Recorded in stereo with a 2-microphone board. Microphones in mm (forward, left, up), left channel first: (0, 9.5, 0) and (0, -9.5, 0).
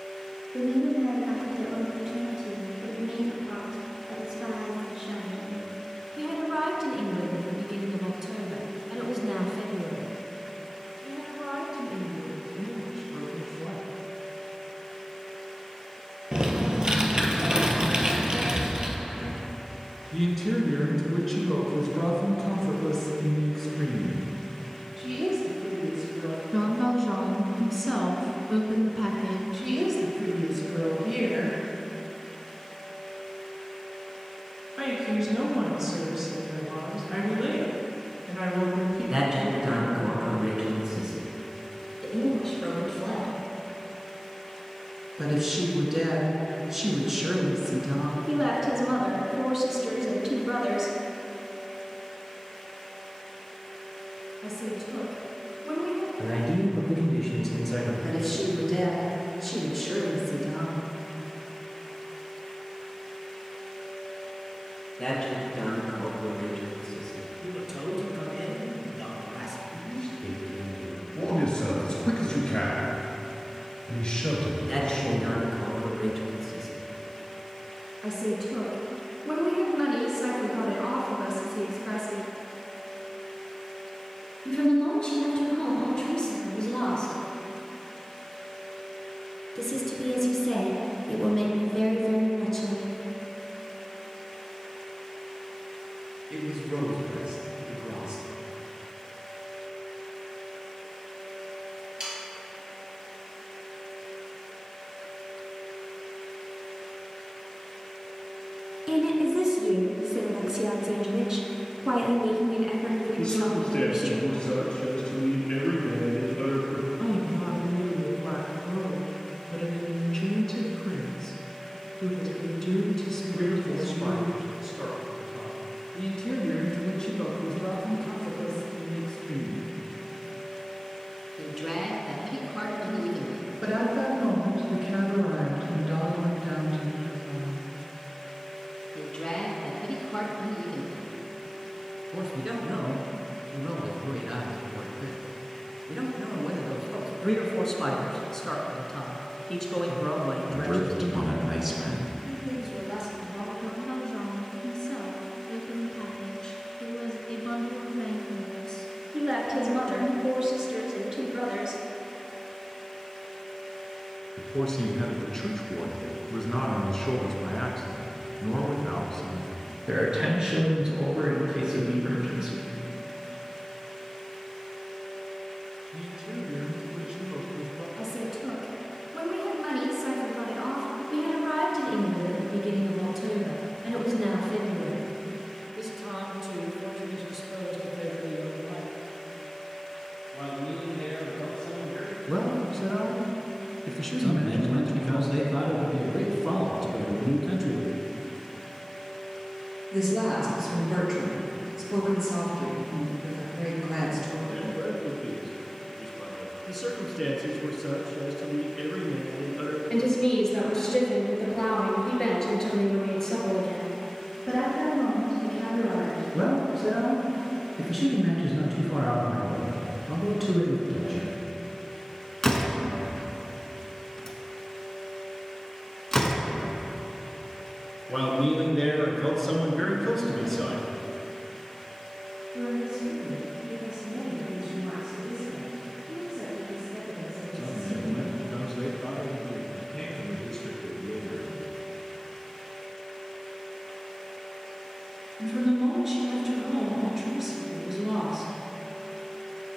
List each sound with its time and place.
0.5 s a woman speaking: 40° right (ahead or behind), 2 m
6.2 s a woman speaking: 20° right (ahead or behind), 1.1 m
11.0 s a woman speaking: 30° right (ahead or behind), 1.7 m
12.4 s a woman speaking: centre (ahead or behind), 1.3 m
16.3 s typing on a keyboard: 35° right (ahead or behind), 1.0 m
20.1 s a man speaking: centre (ahead or behind), 1.9 m
25.0 s a woman speaking: 30° right (ahead or behind), 2.5 m
26.5 s a woman speaking: 5° left (ahead or behind), 1.0 m
29.5 s a woman speaking: 5° right (ahead or behind), 2 m
34.8 s a woman speaking: 20° right (ahead or behind), 1.9 m
39.1 s a man speaking: 30° right (ahead or behind), 1.5 m
42.0 s a woman speaking: 10° left (ahead or behind), 1.9 m
45.2 s a woman speaking: 15° right (ahead or behind), 1.6 m
48.3 s a woman speaking: 20° right (ahead or behind), 1.1 m
54.4 s a woman speaking: 10° right (ahead or behind), 1.4 m
56.2 s a man speaking: centre (ahead or behind), 1.8 m
58.0 s a woman speaking: centre (ahead or behind), 1.8 m
65.0 s a man speaking: 20° left (ahead or behind), 2.5 m
67.4 s a man speaking: 15° right (ahead or behind), 2 m
69.7 s a man speaking: 45° left (ahead or behind), 2.5 m
71.2 s a man speaking: 45° left (ahead or behind), 2.5 m
74.7 s a man speaking: 15° right (ahead or behind), 1.9 m
78.0 s a woman speaking: 15° right (ahead or behind), 1.2 m
84.5 s a woman speaking: 40° left (ahead or behind), 2.5 m
89.5 s a woman speaking: 5° left (ahead or behind), 1.6 m
96.3 s a man speaking: 55° right (ahead or behind), 3 m
102.0 s sawing: 40° right (ahead or behind), 2.5 m
108.9 s a woman speaking: 30° right (ahead or behind), 1.2 m
113.2 s a man speaking: 50° left (ahead or behind), 3 m
117.0 s a woman speaking: 15° left (ahead or behind), 1.1 m
123.3 s a man speaking: 15° right (ahead or behind), 1.9 m
125.9 s a man speaking: 30° left (ahead or behind), 1.3 m
131.4 s a woman speaking: centre (ahead or behind), 1.4 m
133.6 s a woman speaking: 40° right (ahead or behind), 1.7 m
138.9 s a woman speaking: 30° left (ahead or behind), 1.3 m
142.1 s a man speaking: 35° right (ahead or behind), 1.3 m
147.2 s a man speaking: 25° left (ahead or behind), 1.1 m
150.5 s a man speaking: 10° right (ahead or behind), 1.2 m
152.2 s a woman speaking: 25° right (ahead or behind), 2.5 m
153.6 s a woman speaking: 30° left (ahead or behind), 1.2 m
159.1 s a woman speaking: 40° right (ahead or behind), 1.5 m
164.4 s a man speaking: 20° left (ahead or behind), 1.0 m
169.9 s a man speaking: 45° right (ahead or behind), 1.7 m
175.9 s a man speaking: 40° right (ahead or behind), 1.3 m
178.0 s a woman speaking: 10° right (ahead or behind), 1.6 m
181.1 s a woman speaking: 15° right (ahead or behind), 1.9 m
185.8 s a man speaking: 20° right (ahead or behind), 1.2 m
190.3 s a man speaking: 45° left (ahead or behind), 2 m
192.3 s a man speaking: 5° left (ahead or behind), 1.0 m
194.2 s a man speaking: 15° right (ahead or behind), 1.3 m
199.9 s a woman speaking: 20° right (ahead or behind), 2.5 m
204.5 s a man speaking: 5° left (ahead or behind), 1.3 m
206.7 s a man speaking: 5° right (ahead or behind), 1.3 m
209.9 s a woman speaking: 15° left (ahead or behind), 2 m
214.5 s a woman speaking: 15° left (ahead or behind), 2.5 m
216.3 s a man speaking: 10° right (ahead or behind), 1.3 m
222.4 s a door slam: 25° left (ahead or behind), 1.2 m
228.1 s a man speaking: 5° right (ahead or behind), 1.6 m
232.5 s a woman speaking: 55° right (ahead or behind), 2 m
237.5 s a man speaking: 5° left (ahead or behind), 1.1 m
239.7 s a man speaking: 20° left (ahead or behind), 1.2 m
245.4 s a woman speaking: 15° right (ahead or behind), 2 m